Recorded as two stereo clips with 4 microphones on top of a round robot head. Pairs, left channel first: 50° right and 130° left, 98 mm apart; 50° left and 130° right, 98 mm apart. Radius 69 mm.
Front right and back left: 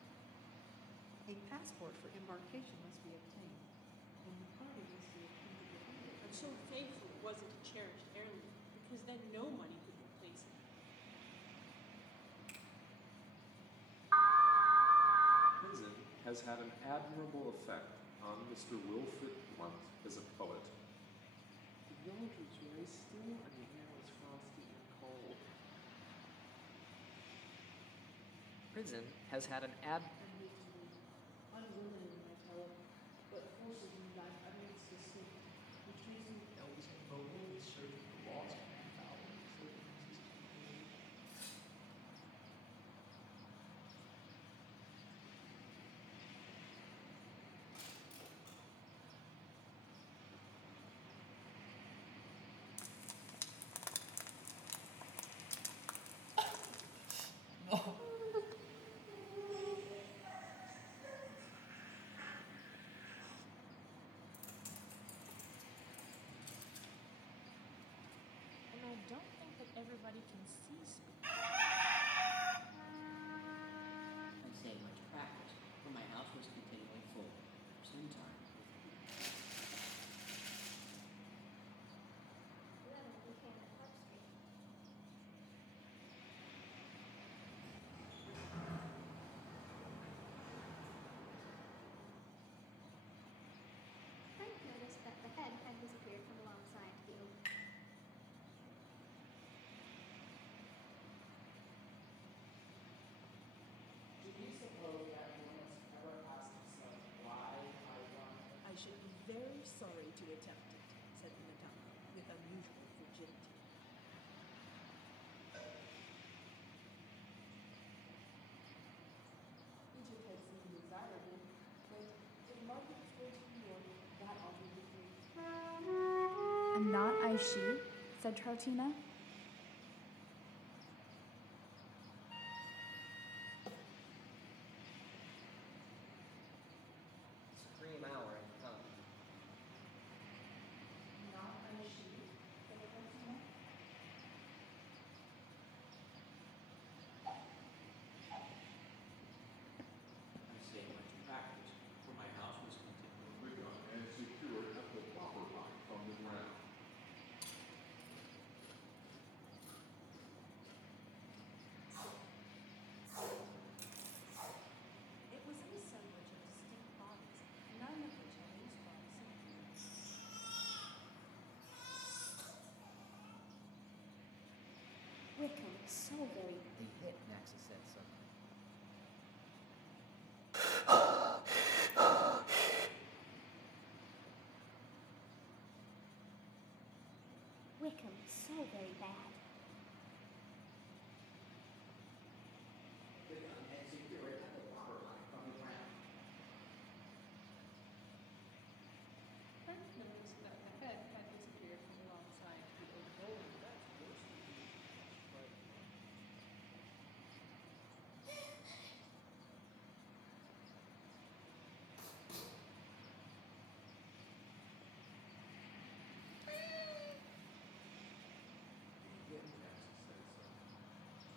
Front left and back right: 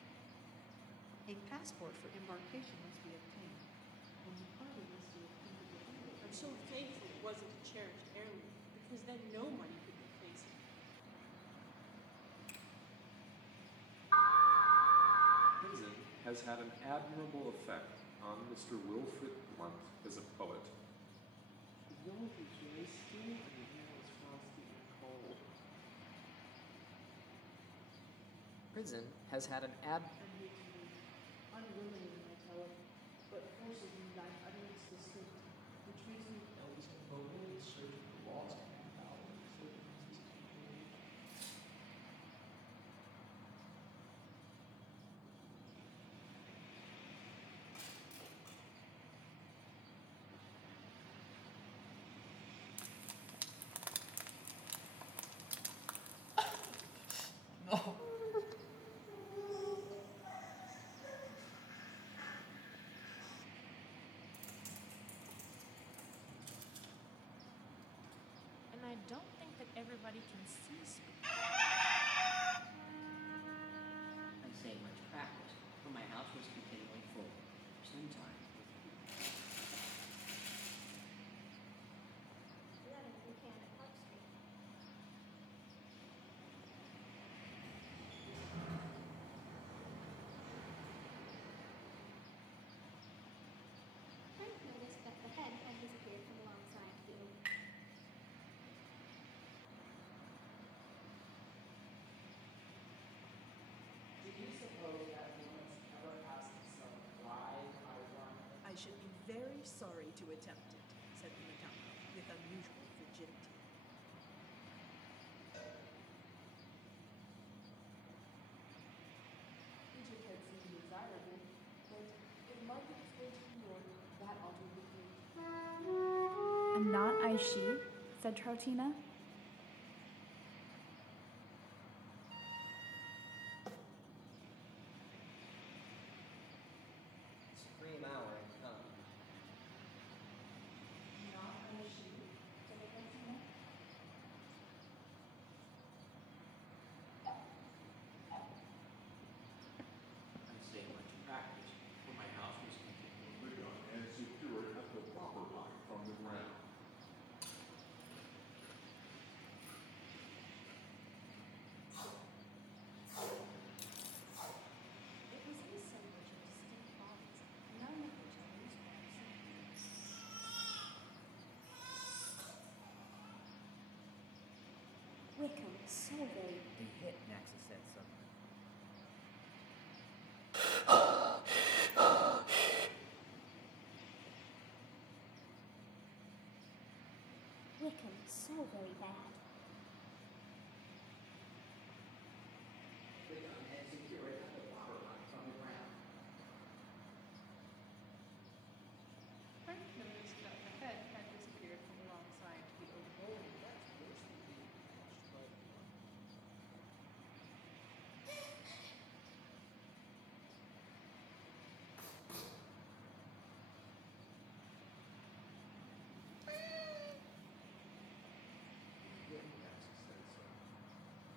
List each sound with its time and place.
1.3 s a woman speaking: 120° left, 1.1 m; by 7.2 s 70° right, 3.5 m
6.2 s a woman speaking: 80° right, 1.9 m
12.5 s a finger snap: 50° left, 3 m
14.1 s an alarm: 60° left, 1.7 m
15.6 s a man speaking: 70° right, 1.3 m
21.9 s a woman speaking: 40° left, 1.2 m
28.7 s a man speaking: 25° left, 0.6 m
30.2 s a woman speaking: 55° right, 2.5 m
36.5 s a man speaking: 95° right, 5 m
41.3 s tearing paper: 110° right, 6 m
47.7 s crushing: 10° right, 6.5 m
52.8 s frying: 80° right, 0.9 m
56.4 s crying: 125° left, 0.7 m
58.0 s laughter: 80° left, 0.8 m
64.3 s typing on a keyboard: 75° right, 3.5 m
66.3 s a drawer: 90° right, 2.5 m
68.7 s a woman speaking: 140° left, 0.7 m
71.2 s a bird: 110° left, 0.9 m
72.7 s a flute: 115° right, 1.1 m
74.4 s a man speaking: 30° right, 1.6 m
79.1 s crumpling: 35° left, 2.5 m
82.8 s a woman speaking: 45° right, 2.5 m
87.5 s a sliding door: 105° right, 6.5 m
94.4 s a woman speaking: 105° right, 1.3 m
97.5 s tapping: 55° right, 1.9 m
104.2 s a woman speaking: 35° right, 7.5 m
108.6 s a woman speaking: 40° right, 1.2 m
115.5 s a cowbell: 55° left, 5 m
119.9 s a woman speaking: 5° left, 5 m
125.4 s a flute: 55° left, 1.5 m
126.7 s a woman speaking: 80° right, 0.7 m
132.3 s a flute: 110° right, 3 m
133.7 s a bird: 45° right, 1.6 m
137.5 s a man speaking: 25° left, 2.5 m
141.1 s a woman speaking: 30° left, 4.5 m
147.2 s ticking: 40° left, 2.5 m
149.0 s footsteps: 90° right, 1.1 m; by 151.5 s 20° left, 1.7 m
150.5 s a man speaking: 65° right, 6.5 m
153.2 s a man speaking: straight ahead, 3 m
157.4 s chewing: 15° right, 3 m
161.9 s tape being pulled: 70° left, 7.5 m
163.8 s cutlery clinking: 65° left, 0.6 m
165.3 s a woman speaking: 110° right, 2.5 m
169.7 s a baby crying: 65° right, 5.5 m
175.4 s a woman speaking: 85° right, 1.4 m
176.8 s a man speaking: 105° left, 0.9 m
180.5 s breathing: 170° right, 0.5 m
181.9 s a ringtone: 105° right, 1.5 m
187.8 s a woman speaking: 25° left, 1.0 m
193.1 s a man speaking: 75° right, 5 m
199.7 s a woman speaking: 50° right, 1.7 m
203.2 s a woman speaking: 60° left, 2.5 m
208.2 s a gasp: straight ahead, 2.5 m
212.0 s writing: 25° right, 7.5 m
216.2 s a cat meowing: 80° right, 0.9 m
219.0 s a man speaking: 15° left, 4.5 m